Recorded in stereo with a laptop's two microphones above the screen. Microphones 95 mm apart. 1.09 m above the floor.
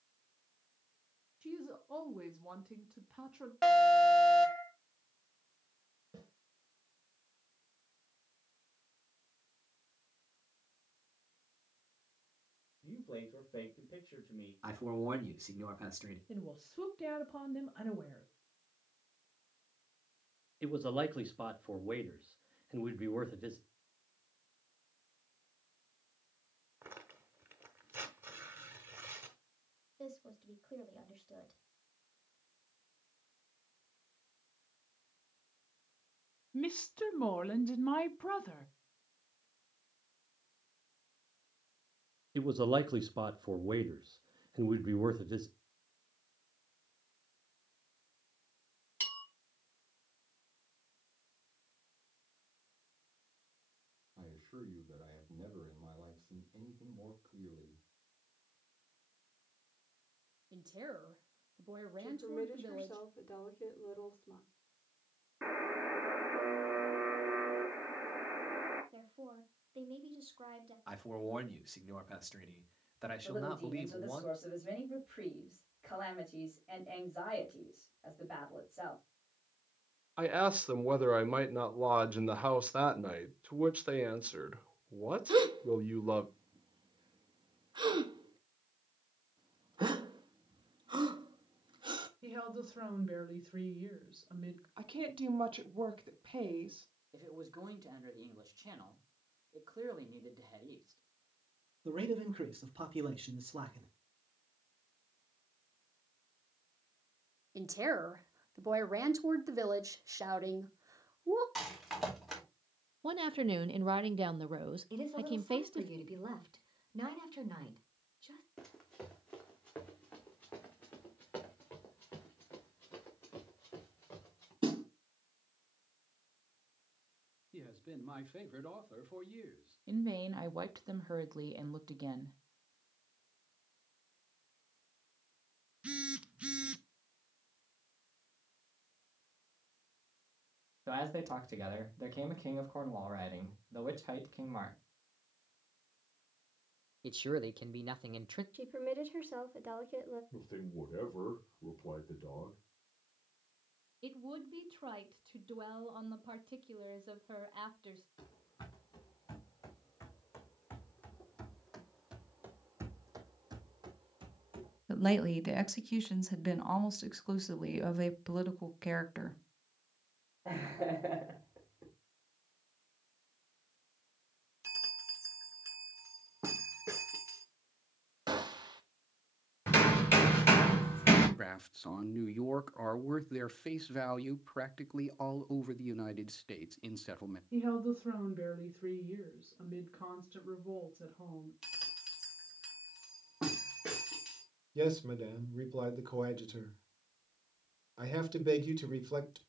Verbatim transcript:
She is always wanting to patron. You played or faked the picture to me. I forewarn you, Signor Pastrini. And will swoop down upon them unawares. It was a likely spot for waiters, and would be worth a visit. This was to be clearly understood. Mister Morland and my brother. It was a likely spot for waiters, and would be worth a visit. I assure you that I have never in my life seen anything more clearly. In terror, the boy ran toward the village. Yourself a delicate little smile. Therefore, they may be described as... I forewarn you, Signor Pastrini, that I shall not believe one... The source of as many reprieves, calamities, and anxieties as the battle itself. I asked them whether I might not lodge in the house that night, to which they answered, "What will you love?" He held the throne barely three years, amid... I can't do much at work that pays. If it was going to enter the English Channel, it clearly needed to head east. The rate of increase of population is slackening. In terror, the boy ran toward the village, shouting, "Whoop!" One afternoon, in riding down the rows, it is I came face to... for you to be left, night after night, just... He has been my favorite author for years. In vain, I wiped them hurriedly and looked again. So as they talked together, there came a king of Cornwall riding, the which hight King Mark. It surely can be nothing intrinsic. She permitted herself a delicate look. Nothing whatever, replied the dog. It would be trite to dwell on the particulars of her afters. But lately, the executions had been almost exclusively of a political character. Drafts on New York are worth their face value practically all over the United States in settlement. He held the throne barely three years, amid constant revolts at home. Yes, madame, replied the coadjutor. I have to beg you to reflect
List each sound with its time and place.
1.4 s a woman speaking: 10° right (ahead or behind), 1.4 m
3.6 s an alarm: 5° left (ahead or behind), 1.7 m
6.1 s a snare drum: 45° right (ahead or behind), 3.5 m
12.8 s a man speaking: 50° left (ahead or behind), 4 m
14.6 s a man speaking: 35° right (ahead or behind), 1.7 m
16.3 s a woman speaking: centre (ahead or behind), 1.5 m
20.6 s a man speaking: 15° right (ahead or behind), 1.6 m
26.8 s tearing paper: 25° right (ahead or behind), 1.0 m
30.0 s a woman speaking: 5° right (ahead or behind), 4 m
36.5 s a woman speaking: 15° left (ahead or behind), 1.2 m
42.4 s a man speaking: 50° right (ahead or behind), 0.7 m
49.0 s a bell: 20° left (ahead or behind), 5.5 m
54.2 s a man speaking: 55° right (ahead or behind), 2.5 m
60.5 s a woman speaking: 45° right (ahead or behind), 0.9 m
62.0 s a woman speaking: 20° left (ahead or behind), 3 m
65.4 s a buzzer: 5° right (ahead or behind), 4 m
68.9 s a woman speaking: 70° right (ahead or behind), 2 m
70.9 s a man speaking: centre (ahead or behind), 1.7 m
73.2 s a woman speaking: centre (ahead or behind), 4.5 m
80.2 s a man speaking: 15° right (ahead or behind), 0.6 m
85.3 s a gasp: 55° right (ahead or behind), 1.0 m
92.2 s a woman speaking: 55° right (ahead or behind), 2 m
94.8 s a woman speaking: 65° right (ahead or behind), 1.1 m
97.1 s a man speaking: 40° right (ahead or behind), 2.0 m
101.8 s a man speaking: 75° right (ahead or behind), 1.8 m
107.5 s a woman speaking: 35° right (ahead or behind), 0.7 m
111.5 s a rattle: centre (ahead or behind), 3.5 m
113.0 s a woman speaking: 70° right (ahead or behind), 0.6 m
114.9 s a woman speaking: 55° right (ahead or behind), 1.5 m
118.6 s running footsteps: 5° left (ahead or behind), 3 m; by 124.5 s 30° left (ahead or behind), 6 m
124.6 s a snare drum: 65° right (ahead or behind), 3.5 m
127.5 s a man speaking: 10° right (ahead or behind), 2 m
129.9 s a woman speaking: 45° right (ahead or behind), 0.9 m
135.8 s a phone buzzing: 10° right (ahead or behind), 0.5 m
140.9 s a man speaking: 35° right (ahead or behind), 2 m
147.0 s a man speaking: 55° right (ahead or behind), 0.5 m
148.5 s a woman speaking: 20° right (ahead or behind), 0.7 m
150.3 s a man speaking: 45° left (ahead or behind), 5.5 m
154.0 s a woman speaking: 60° right (ahead or behind), 1.4 m
158.2 s running footsteps: 45° left (ahead or behind), 4 m; by 164.8 s 65° right (ahead or behind), 2.5 m
164.9 s a woman speaking: 5° right (ahead or behind), 0.7 m
170.4 s laughter: 20° right (ahead or behind), 2.5 m
174.6 s a bell: 30° right (ahead or behind), 0.6 m
178.3 s a gunshot: 50° right (ahead or behind), 0.7 m
179.7 s hammering: 25° left (ahead or behind), 4 m
181.4 s a man speaking: 5° left (ahead or behind), 0.6 m
187.5 s a woman speaking: 15° right (ahead or behind), 3.5 m
191.6 s a bell: 5° right (ahead or behind), 3.5 m
194.8 s a man speaking: 50° right (ahead or behind), 1.1 m